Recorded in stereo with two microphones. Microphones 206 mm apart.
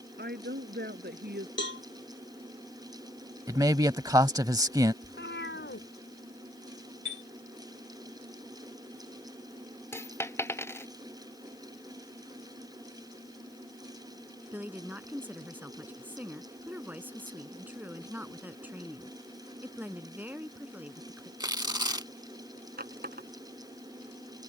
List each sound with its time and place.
0.2 s a woman speaking: 55° right (ahead or behind)
1.6 s a cowbell: 65° left (ahead or behind)
3.5 s a man speaking: 20° right (ahead or behind)
5.0 s a cat meowing: 60° left (ahead or behind)
7.0 s a chime: 60° right (ahead or behind)
9.9 s a dropped coin: 10° left (ahead or behind)
14.5 s a woman speaking: 10° right (ahead or behind)
21.4 s tearing paper: 20° right (ahead or behind)
22.8 s a running tap: 55° right (ahead or behind)